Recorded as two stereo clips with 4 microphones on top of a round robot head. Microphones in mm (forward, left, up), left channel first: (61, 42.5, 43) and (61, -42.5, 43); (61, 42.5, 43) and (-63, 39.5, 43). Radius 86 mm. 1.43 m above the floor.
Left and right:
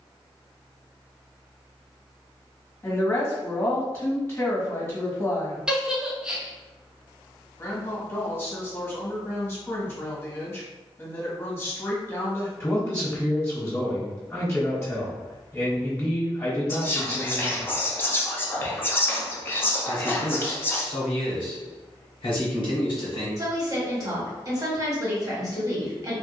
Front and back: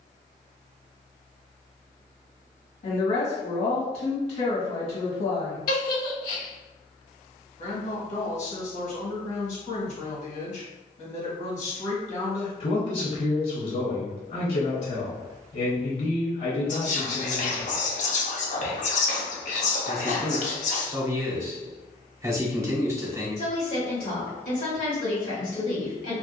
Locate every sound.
2.8 s a woman speaking: 20° left, 1.4 m
5.7 s a giggle: 10° right, 0.8 m
7.6 s a woman speaking: 25° left, 1.3 m
12.6 s a man speaking: 25° left, 1.3 m
16.7 s whispering: 25° left, 0.9 m
19.9 s a man speaking: 115° left, 1.1 m
23.4 s a woman speaking: 45° right, 1.3 m